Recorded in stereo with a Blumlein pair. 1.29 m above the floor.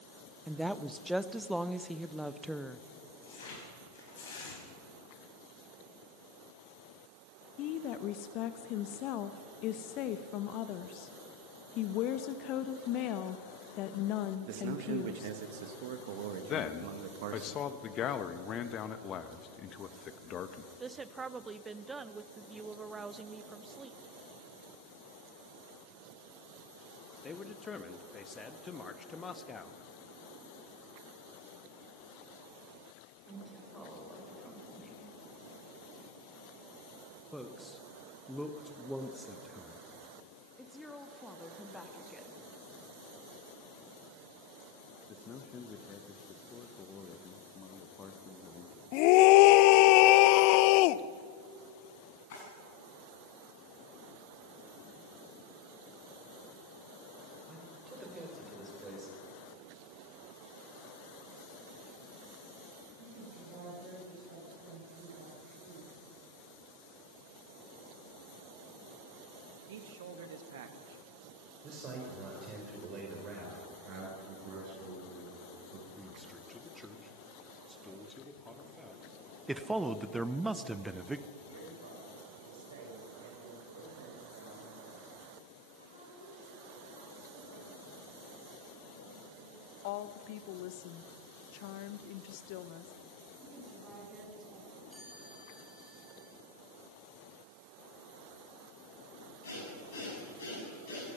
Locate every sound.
0.5 s a woman speaking: 5° right, 0.8 m
3.2 s tearing paper: 55° left, 6.5 m
7.6 s a woman speaking: 40° left, 0.9 m
14.5 s a man speaking: 50° right, 2.0 m
16.5 s a man speaking: 30° left, 1.3 m
20.8 s a woman speaking: 15° right, 0.9 m
27.2 s a man speaking: 20° left, 1.3 m
33.3 s a woman speaking: 10° right, 7 m
37.3 s a man speaking: straight ahead, 1.3 m
40.6 s a woman speaking: 10° left, 1.8 m
45.1 s a man speaking: 25° left, 1.6 m
48.9 s a scream: 45° left, 0.6 m
52.3 s a drawer: 55° left, 8 m
57.5 s a man speaking: 15° right, 5.5 m
63.0 s a woman speaking: 45° right, 7 m
69.7 s a man speaking: 60° right, 1.9 m
71.6 s a man speaking: 30° right, 4 m
73.8 s a man speaking: 40° right, 8.5 m
76.0 s a man speaking: 10° left, 2 m
79.5 s a man speaking: 10° right, 0.8 m
81.4 s a man speaking: 65° right, 5 m
85.8 s a woman speaking: 65° left, 7.5 m
89.8 s a woman speaking: 50° left, 0.9 m
93.4 s a woman speaking: 20° right, 9 m
94.9 s a chime: straight ahead, 6 m
99.4 s breathing: 65° left, 8.5 m